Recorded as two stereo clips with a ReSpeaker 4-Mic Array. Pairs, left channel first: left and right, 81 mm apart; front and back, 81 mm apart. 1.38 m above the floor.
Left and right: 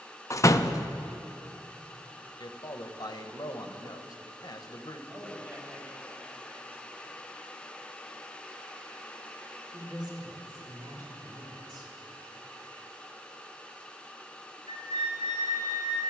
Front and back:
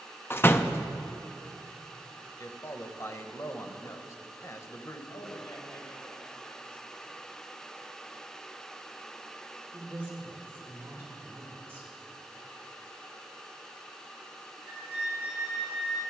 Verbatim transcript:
if followed by a low on the nose, as with Bruce. This takes a lot of words.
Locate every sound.
0.3 s a door slam: 50° left, 0.5 m
2.4 s a man speaking: 50° left, 1.1 m
5.1 s a man speaking: 20° right, 2.5 m
9.7 s a woman speaking: 110° right, 3.5 m
14.7 s a flute: 110° right, 4.5 m